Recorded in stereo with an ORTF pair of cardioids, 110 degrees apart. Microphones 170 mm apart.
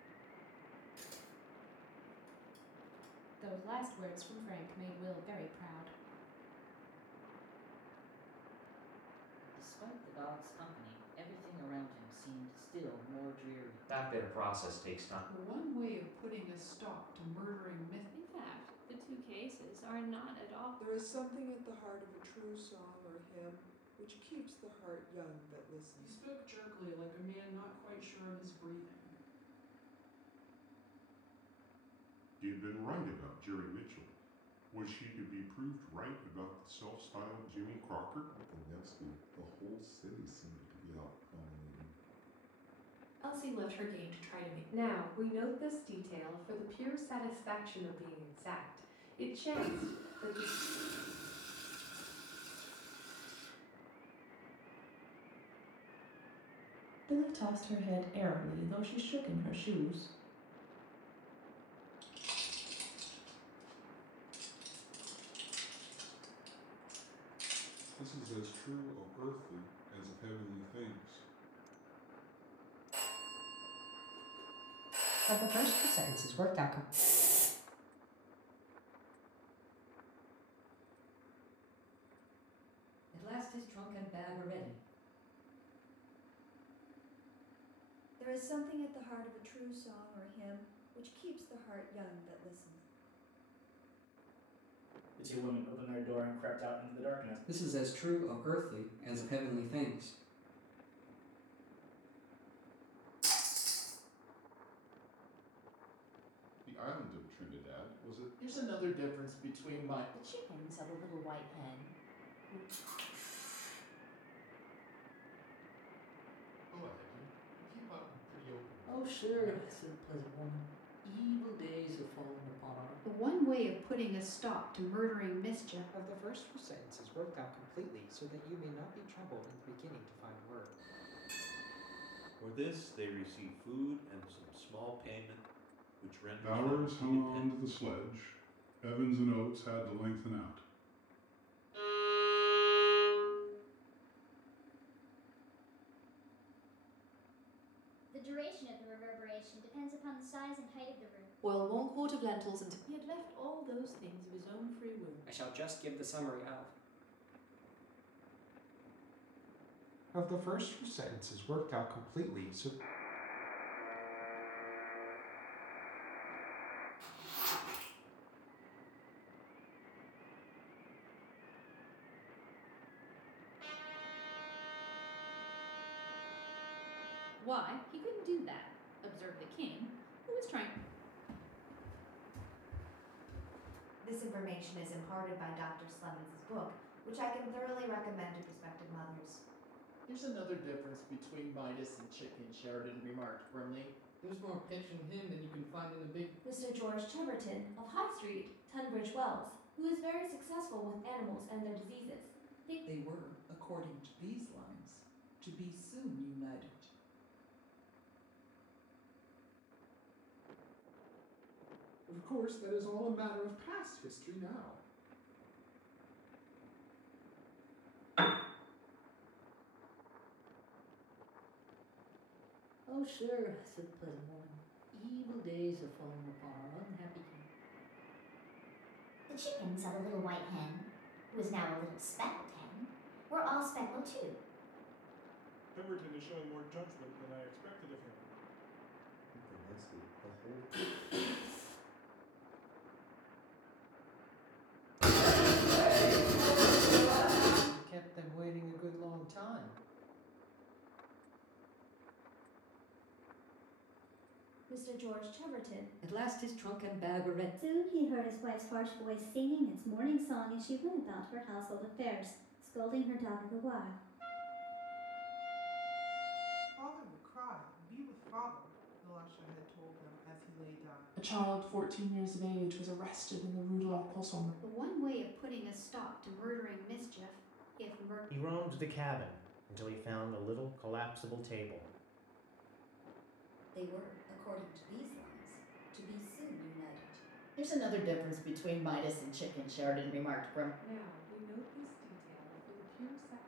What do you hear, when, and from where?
1.0 s a camera shutter: 60° right, 1.4 m
3.4 s a woman speaking: 25° right, 0.9 m
9.4 s a man speaking: 60° right, 0.6 m
13.9 s a man speaking: 50° right, 1.2 m
15.3 s a woman speaking: 45° right, 1.3 m
18.1 s a woman speaking: 40° right, 0.5 m
20.8 s a woman speaking: 30° right, 0.5 m
26.0 s a woman speaking: 50° right, 1.7 m
32.4 s a man speaking: 30° right, 0.9 m
38.3 s a man speaking: 50° right, 1.0 m
43.2 s a woman speaking: 70° right, 1.4 m
44.7 s a woman speaking: 50° right, 1.3 m
49.5 s a toilet flushing: 25° right, 0.7 m
57.1 s a woman speaking: 45° right, 1.0 m
62.0 s a pop: 50° right, 1.0 m
68.0 s a man speaking: 30° right, 0.7 m
72.9 s a phone ringing: 55° right, 1.4 m
75.3 s a man speaking: 25° right, 0.8 m
76.9 s a hiss: 50° right, 0.9 m
83.1 s a man speaking: 45° right, 1.6 m
88.2 s a woman speaking: 55° right, 1.0 m
95.2 s a man speaking: 45° right, 1.2 m
97.5 s a man speaking: 40° right, 0.9 m
103.2 s a splash: 60° right, 1.1 m
106.7 s a man speaking: 35° right, 0.8 m
108.4 s a woman speaking: 65° right, 1.4 m
110.1 s a woman speaking: 20° left, 0.5 m
112.7 s a camera shutter: 60° right, 1.4 m
116.7 s a man speaking: 50° right, 1.8 m
118.9 s a man speaking: 70° left, 0.7 m
123.0 s a woman speaking: 65° right, 0.9 m
125.9 s a man speaking: 50° right, 0.7 m
130.8 s a bell: 60° right, 1.1 m
132.4 s a man speaking: 40° right, 0.8 m
136.4 s a man speaking: 60° right, 1.6 m
141.7 s a violin: 45° right, 1.3 m
148.1 s a woman speaking: 45° right, 0.8 m
151.4 s a woman speaking: 45° right, 0.6 m
152.9 s a woman speaking: 70° right, 0.8 m
155.3 s a man speaking: 65° right, 0.7 m
160.1 s a man speaking: 15° right, 0.7 m
162.8 s a buzzer: 60° left, 0.6 m
167.0 s a zipper: 65° right, 1.0 m
173.6 s a trumpet: 30° right, 0.8 m
177.4 s a woman speaking: 40° right, 0.6 m
180.8 s a cupboard door: 65° right, 0.5 m
184.0 s a woman speaking: 50° right, 1.1 m
190.1 s a woman speaking: 60° right, 1.5 m
194.2 s a man speaking: 35° right, 0.7 m
196.4 s a woman speaking: 45° right, 1.0 m
202.9 s a woman speaking: 50° right, 1.0 m
212.1 s a man speaking: 35° right, 0.5 m
218.2 s a piano: 40° right, 1.0 m
222.9 s a man speaking: 60° right, 0.7 m
229.3 s a woman speaking: 45° right, 1.2 m
235.8 s a man speaking: 60° right, 0.8 m
239.3 s a man speaking: 70° right, 1.6 m
240.7 s throat clearing: 35° left, 0.5 m
245.0 s writing: 50° right, 1.3 m
247.7 s a woman speaking: 20° right, 0.7 m
254.7 s a woman speaking: 45° right, 0.9 m
256.0 s a man speaking: 45° right, 0.7 m
257.6 s a woman speaking: 35° right, 0.6 m
264.2 s a trumpet: 15° right, 0.7 m
266.8 s a woman speaking: 30° right, 1.0 m
271.2 s a woman speaking: 35° right, 0.8 m
274.6 s a woman speaking: 65° right, 1.0 m
278.3 s a man speaking: 15° right, 0.5 m
283.7 s a woman speaking: 55° right, 1.2 m
287.6 s a woman speaking: 45° right, 1.0 m
290.8 s a woman speaking: 55° right, 1.7 m